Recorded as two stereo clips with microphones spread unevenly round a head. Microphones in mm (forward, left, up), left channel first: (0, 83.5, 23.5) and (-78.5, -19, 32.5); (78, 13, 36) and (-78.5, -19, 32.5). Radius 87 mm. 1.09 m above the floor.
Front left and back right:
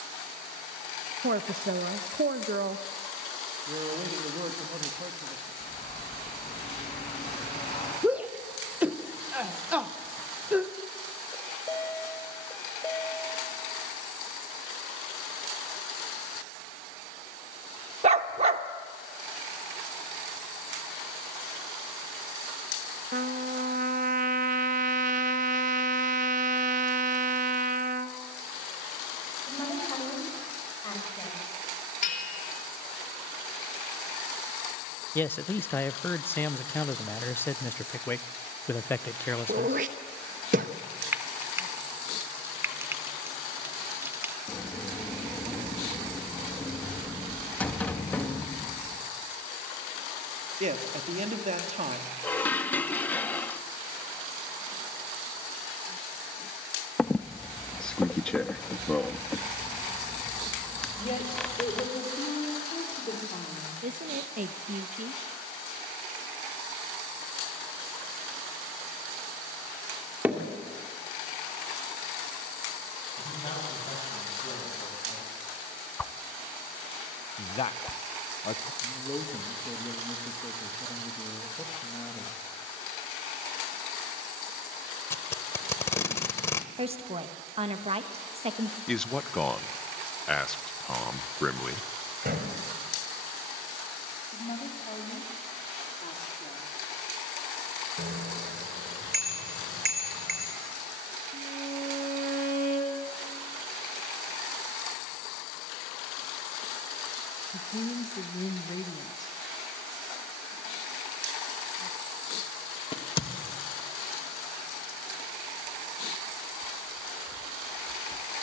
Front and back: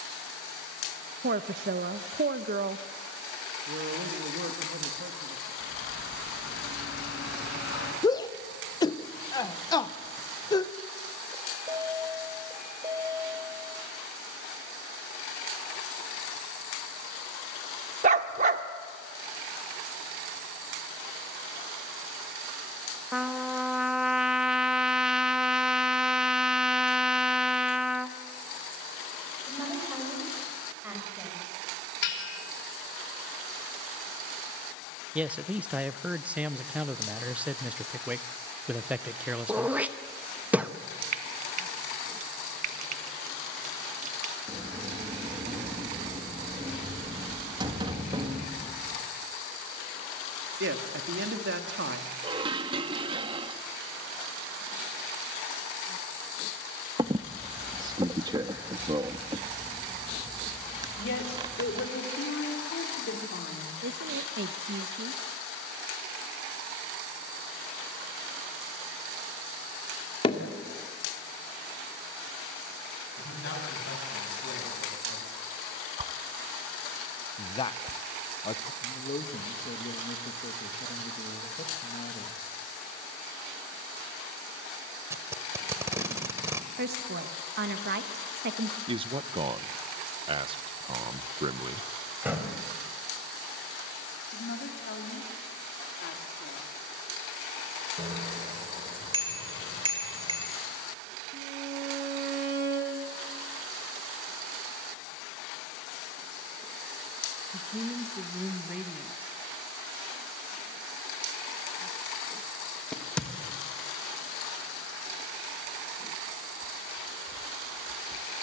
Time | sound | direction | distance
1.2 | a woman speaking | 135° right | 0.8 m
3.7 | a man speaking | 165° right | 1.8 m
5.6 | a bird | 10° right | 6 m
8.0 | a shout | 50° right | 0.9 m
11.3 | a chime | 125° left | 4.5 m
18.0 | a dog barking | 135° right | 0.9 m
23.1 | a trumpet | 80° right | 0.7 m
29.5 | a woman speaking | 115° left | 6.5 m
32.0 | a bell | 15° left | 3.5 m
35.1 | a man speaking | 115° left | 0.6 m
39.5 | throat clearing | 85° right | 1.0 m
41.1 | frying | 175° left | 0.8 m
44.5 | a sliding door | 130° left | 2 m
50.6 | a man speaking | 160° right | 1.8 m
52.2 | dishes clattering | 130° left | 0.8 m
57.0 | a squeak | 135° left | 0.5 m
61.0 | a woman speaking | 5° right | 4 m
63.8 | a woman speaking | 150° right | 0.9 m
70.2 | hammering | 45° right | 2 m
73.2 | a man speaking | 5° right | 9 m
76.0 | a whoosh | 135° left | 0.5 m
77.4 | a man speaking | 60° left | 0.7 m
78.8 | a man speaking | 30° right | 2 m
85.1 | tape being pulled | 120° left | 1.1 m
86.8 | a woman speaking | 165° right | 1.7 m
88.9 | a man speaking | 135° left | 0.7 m
92.2 | a door slam | 90° right | 3.5 m
94.3 | a woman speaking | straight ahead | 3.5 m
98.0 | a bicycle bell | 105° right | 3.5 m
101.3 | a violin | 140° right | 5 m
107.5 | a woman speaking | 110° left | 1.3 m
112.9 | a crack | 95° left | 1.8 m